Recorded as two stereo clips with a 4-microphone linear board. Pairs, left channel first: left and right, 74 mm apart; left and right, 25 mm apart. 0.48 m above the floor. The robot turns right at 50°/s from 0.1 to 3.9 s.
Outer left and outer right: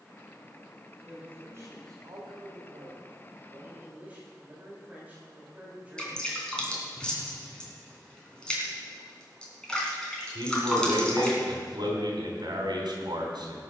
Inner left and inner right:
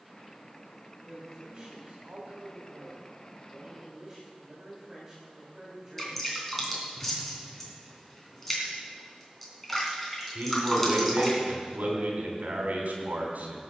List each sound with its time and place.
1.1 s a man speaking: 165° right, 3.5 m; by 6.2 s 25° right, 3.5 m
6.0 s dripping: 10° left (ahead or behind), 3 m
10.3 s a man speaking: 75° right (ahead or behind), 3 m